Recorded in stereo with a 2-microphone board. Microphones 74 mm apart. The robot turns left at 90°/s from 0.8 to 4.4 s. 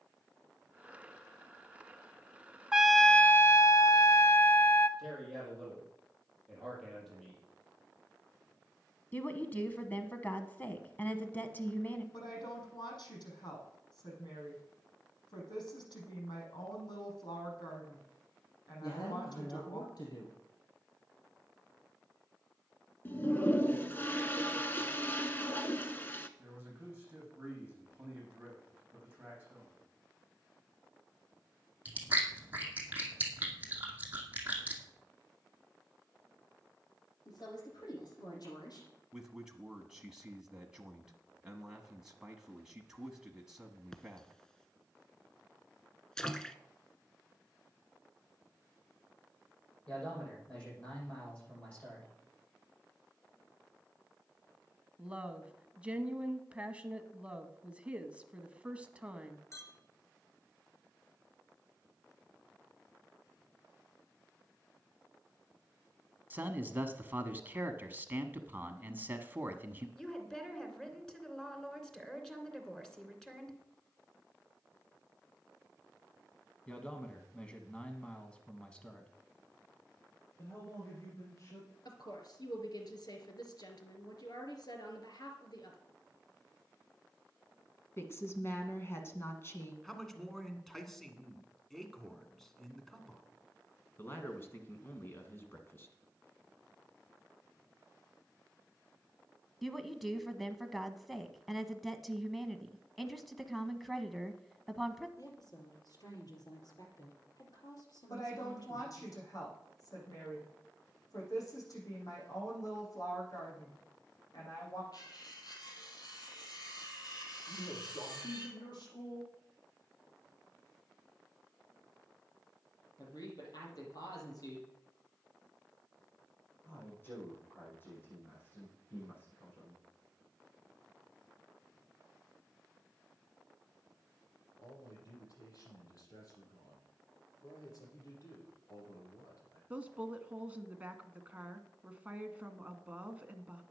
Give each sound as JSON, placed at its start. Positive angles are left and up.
{"t": 2.7, "sound": "a trumpet", "azimuth_deg": -165, "distance_m": 0.5}
{"t": 5.0, "sound": "a man speaking", "side_deg": 0, "distance_m": 4.5}
{"t": 9.1, "sound": "a woman speaking", "side_deg": 25, "distance_m": 1.1}
{"t": 12.1, "sound": "a woman speaking", "side_deg": 75, "distance_m": 6.0}
{"t": 18.8, "sound": "a man speaking", "side_deg": 65, "distance_m": 2.5}
{"t": 23.1, "sound": "a toilet flushing", "side_deg": 30, "distance_m": 0.9}
{"t": 26.4, "sound": "a man speaking", "side_deg": -20, "distance_m": 7.0}
{"t": 31.9, "sound": "chewing", "side_deg": -25, "distance_m": 2.0}
{"t": 37.2, "sound": "a woman speaking", "side_deg": 65, "distance_m": 7.5}
{"t": 39.1, "sound": "a man speaking", "side_deg": -10, "distance_m": 1.1}
{"t": 43.9, "sound": "a splash", "side_deg": 10, "distance_m": 0.8}
{"t": 49.9, "sound": "a man speaking", "side_deg": 15, "distance_m": 9.0}
{"t": 55.0, "sound": "a woman speaking", "side_deg": -15, "distance_m": 1.0}
{"t": 59.5, "sound": "a clink", "side_deg": 45, "distance_m": 1.7}
{"t": 66.3, "sound": "a man speaking", "side_deg": -25, "distance_m": 1.1}
{"t": 70.0, "sound": "a woman speaking", "side_deg": 5, "distance_m": 2.5}
{"t": 76.7, "sound": "a man speaking", "side_deg": 15, "distance_m": 1.2}
{"t": 80.4, "sound": "a man speaking", "side_deg": 45, "distance_m": 4.0}
{"t": 81.8, "sound": "a woman speaking", "side_deg": 65, "distance_m": 2.5}
{"t": 88.0, "sound": "a woman speaking", "side_deg": 35, "distance_m": 2.0}
{"t": 89.8, "sound": "a man speaking", "side_deg": 5, "distance_m": 1.9}
{"t": 94.0, "sound": "a man speaking", "side_deg": 30, "distance_m": 1.8}
{"t": 99.6, "sound": "a woman speaking", "side_deg": 0, "distance_m": 1.0}
{"t": 105.2, "sound": "a woman speaking", "side_deg": 65, "distance_m": 4.0}
{"t": 108.1, "sound": "a woman speaking", "side_deg": 50, "distance_m": 7.5}
{"t": 114.9, "sound": "cutlery clinking", "side_deg": 60, "distance_m": 3.5}
{"t": 117.5, "sound": "a man speaking", "side_deg": 75, "distance_m": 7.0}
{"t": 123.0, "sound": "a man speaking", "side_deg": 60, "distance_m": 5.0}
{"t": 126.6, "sound": "a man speaking", "side_deg": 30, "distance_m": 8.5}
{"t": 134.6, "sound": "a man speaking", "side_deg": 55, "distance_m": 7.0}
{"t": 139.7, "sound": "a woman speaking", "side_deg": -20, "distance_m": 1.3}